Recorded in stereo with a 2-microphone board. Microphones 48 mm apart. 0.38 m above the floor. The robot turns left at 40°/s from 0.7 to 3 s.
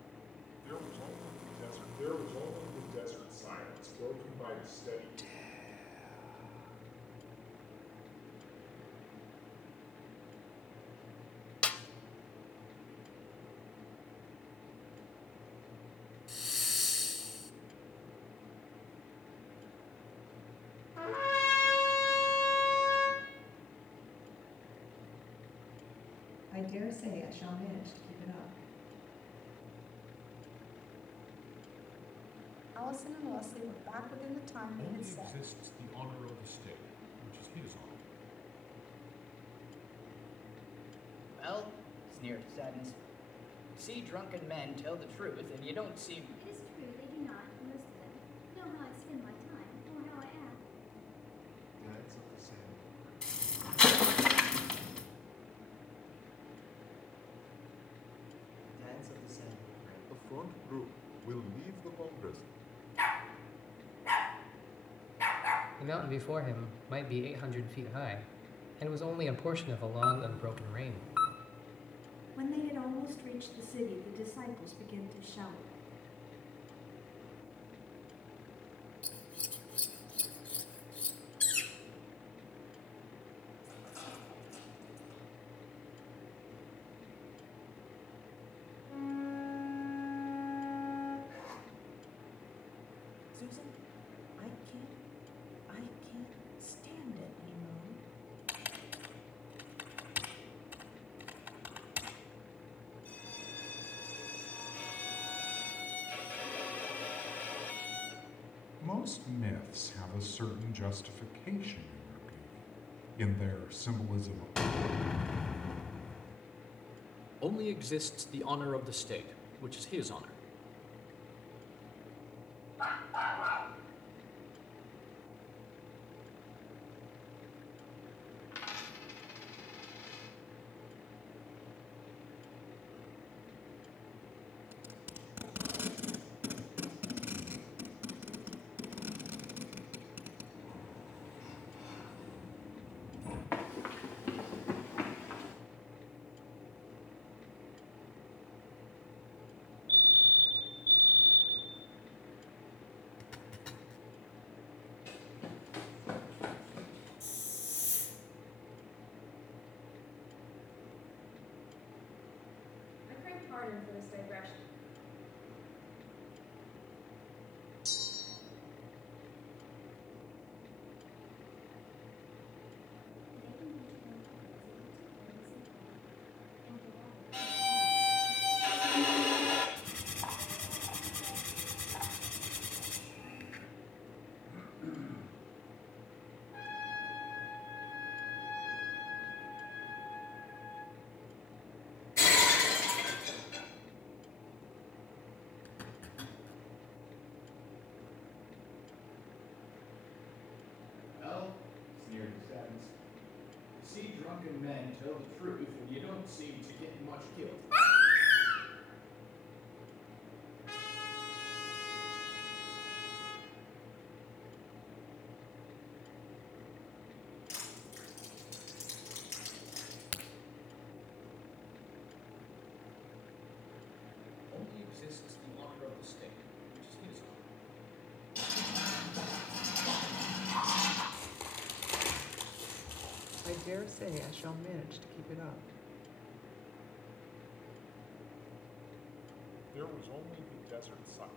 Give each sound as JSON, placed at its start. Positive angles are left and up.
{"t": 0.6, "sound": "a man speaking", "azimuth_deg": 115, "distance_m": 2.0}
{"t": 2.0, "sound": "a man speaking", "azimuth_deg": 135, "distance_m": 5.5}
{"t": 5.2, "sound": "whispering", "side_deg": 15, "distance_m": 2.5}
{"t": 11.6, "sound": "a snare drum", "side_deg": 30, "distance_m": 0.5}
{"t": 16.3, "sound": "a hiss", "side_deg": 0, "distance_m": 0.7}
{"t": 21.0, "sound": "a trumpet", "side_deg": 80, "distance_m": 4.0}
{"t": 26.5, "sound": "a woman speaking", "side_deg": 35, "distance_m": 6.5}
{"t": 32.8, "sound": "a woman speaking", "side_deg": -5, "distance_m": 2.5}
{"t": 34.8, "sound": "a man speaking", "side_deg": -45, "distance_m": 1.9}
{"t": 41.4, "sound": "a man speaking", "side_deg": 30, "distance_m": 1.5}
{"t": 46.4, "sound": "a woman speaking", "side_deg": 70, "distance_m": 4.5}
{"t": 51.7, "sound": "a man speaking", "side_deg": 70, "distance_m": 3.5}
{"t": 53.2, "sound": "an explosion", "side_deg": 20, "distance_m": 1.3}
{"t": 58.7, "sound": "a man speaking", "side_deg": 75, "distance_m": 4.0}
{"t": 60.1, "sound": "a man speaking", "side_deg": 30, "distance_m": 1.1}
{"t": 63.0, "sound": "a dog barking", "side_deg": 65, "distance_m": 2.0}
{"t": 65.8, "sound": "a man speaking", "side_deg": -5, "distance_m": 0.8}
{"t": 70.0, "sound": "a camera shutter", "side_deg": -15, "distance_m": 1.2}
{"t": 72.4, "sound": "a woman speaking", "side_deg": 55, "distance_m": 3.5}
{"t": 79.0, "sound": "scissors", "side_deg": 30, "distance_m": 0.7}
{"t": 81.4, "sound": "a bird", "side_deg": 35, "distance_m": 1.3}
{"t": 83.6, "sound": "a rattle", "side_deg": 75, "distance_m": 8.5}
{"t": 88.8, "sound": "a flute", "side_deg": 50, "distance_m": 2.5}
{"t": 91.3, "sound": "a zipper", "side_deg": 35, "distance_m": 5.0}
{"t": 93.3, "sound": "a woman speaking", "side_deg": 30, "distance_m": 2.0}
{"t": 98.5, "sound": "typing on a keyboard", "side_deg": -35, "distance_m": 1.9}
{"t": 103.0, "sound": "a bell", "side_deg": 45, "distance_m": 3.5}
{"t": 104.7, "sound": "a violin", "side_deg": 40, "distance_m": 1.8}
{"t": 108.8, "sound": "a man speaking", "side_deg": 55, "distance_m": 1.9}
{"t": 114.6, "sound": "an explosion", "side_deg": 15, "distance_m": 0.5}
{"t": 117.4, "sound": "a man speaking", "side_deg": 0, "distance_m": 0.9}
{"t": 122.8, "sound": "a dog barking", "side_deg": 80, "distance_m": 5.5}
{"t": 128.5, "sound": "a dropped coin", "side_deg": 70, "distance_m": 3.0}
{"t": 134.7, "sound": "tape being pulled", "side_deg": -50, "distance_m": 1.5}
{"t": 140.5, "sound": "a sliding door", "side_deg": 85, "distance_m": 7.0}
{"t": 143.5, "sound": "running footsteps", "side_deg": 60, "distance_m": 2.5}
{"t": 149.9, "sound": "a fire alarm", "side_deg": 40, "distance_m": 2.5}
{"t": 153.2, "sound": "a zipper", "side_deg": 20, "distance_m": 0.9}
{"t": 155.1, "sound": "running footsteps", "side_deg": 70, "distance_m": 3.5}
{"t": 157.2, "sound": "a hiss", "side_deg": 70, "distance_m": 3.0}
{"t": 163.1, "sound": "a woman speaking", "side_deg": 75, "distance_m": 5.5}
{"t": 167.8, "sound": "a bell", "side_deg": 0, "distance_m": 1.6}
{"t": 173.3, "sound": "a woman speaking", "side_deg": 70, "distance_m": 7.5}
{"t": 177.3, "sound": "a violin", "side_deg": 30, "distance_m": 3.0}
{"t": 179.8, "sound": "cutlery clinking", "side_deg": 40, "distance_m": 1.5}
{"t": 184.4, "sound": "throat clearing", "side_deg": 75, "distance_m": 4.5}
{"t": 186.5, "sound": "a trumpet", "side_deg": 60, "distance_m": 8.5}
{"t": 192.2, "sound": "breaking glass", "side_deg": 80, "distance_m": 4.0}
{"t": 195.7, "sound": "a zipper", "side_deg": 45, "distance_m": 1.4}
{"t": 201.2, "sound": "a man speaking", "side_deg": 65, "distance_m": 6.0}
{"t": 207.7, "sound": "a baby crying", "side_deg": 65, "distance_m": 2.0}
{"t": 210.7, "sound": "a trumpet", "side_deg": 80, "distance_m": 4.5}
{"t": 217.5, "sound": "crushing", "side_deg": 75, "distance_m": 8.0}
{"t": 220.1, "sound": "a crack", "side_deg": 40, "distance_m": 1.5}
{"t": 224.5, "sound": "a man speaking", "side_deg": 30, "distance_m": 4.5}
{"t": 228.3, "sound": "dripping", "side_deg": 35, "distance_m": 8.5}
{"t": 231.1, "sound": "a crack", "side_deg": 65, "distance_m": 3.0}
{"t": 233.4, "sound": "a woman speaking", "side_deg": -25, "distance_m": 0.8}
{"t": 239.7, "sound": "a man speaking", "side_deg": -35, "distance_m": 1.2}